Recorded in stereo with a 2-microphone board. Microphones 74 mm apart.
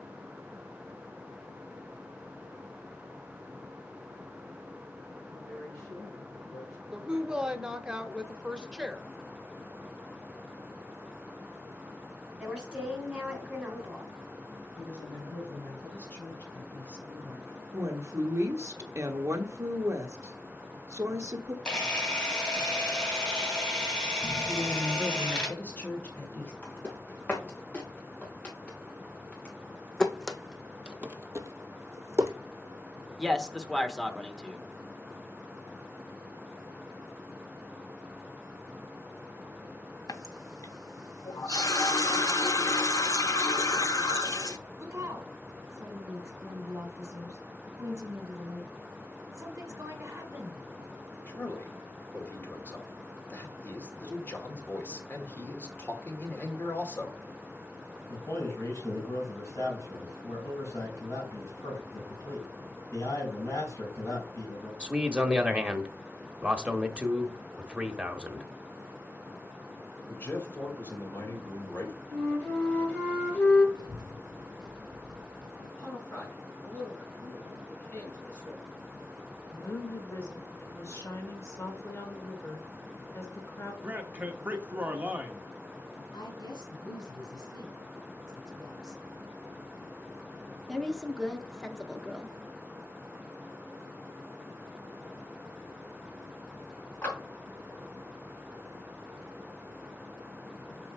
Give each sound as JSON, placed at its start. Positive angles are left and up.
{"t": 5.3, "sound": "a woman speaking", "side_deg": 10, "distance_m": 5.0}
{"t": 6.9, "sound": "a woman speaking", "side_deg": -10, "distance_m": 0.9}
{"t": 12.4, "sound": "a woman speaking", "side_deg": -15, "distance_m": 3.5}
{"t": 14.8, "sound": "a woman speaking", "side_deg": 20, "distance_m": 3.5}
{"t": 17.7, "sound": "a woman speaking", "side_deg": -40, "distance_m": 1.0}
{"t": 21.6, "sound": "a camera shutter", "side_deg": 10, "distance_m": 3.0}
{"t": 24.5, "sound": "a woman speaking", "side_deg": 25, "distance_m": 1.5}
{"t": 26.6, "sound": "footsteps", "side_deg": 20, "distance_m": 4.0}
{"t": 33.2, "sound": "a man speaking", "side_deg": 5, "distance_m": 1.0}
{"t": 40.1, "sound": "a running tap", "side_deg": 55, "distance_m": 0.7}
{"t": 44.8, "sound": "a woman speaking", "side_deg": -35, "distance_m": 1.9}
{"t": 51.3, "sound": "a man speaking", "side_deg": 30, "distance_m": 1.7}
{"t": 58.1, "sound": "a man speaking", "side_deg": 35, "distance_m": 4.0}
{"t": 64.8, "sound": "a man speaking", "side_deg": -15, "distance_m": 1.0}
{"t": 70.1, "sound": "a man speaking", "side_deg": 30, "distance_m": 2.5}
{"t": 72.1, "sound": "a flute", "side_deg": 15, "distance_m": 2.5}
{"t": 73.8, "sound": "a child speaking", "side_deg": 70, "distance_m": 1.9}
{"t": 75.8, "sound": "a man speaking", "side_deg": 20, "distance_m": 5.5}
{"t": 79.5, "sound": "a woman speaking", "side_deg": 35, "distance_m": 1.3}
{"t": 83.8, "sound": "a man speaking", "side_deg": -25, "distance_m": 1.0}
{"t": 86.1, "sound": "a woman speaking", "side_deg": 70, "distance_m": 3.5}
{"t": 90.7, "sound": "a woman speaking", "side_deg": 5, "distance_m": 0.7}
{"t": 97.0, "sound": "a clap", "side_deg": 25, "distance_m": 5.0}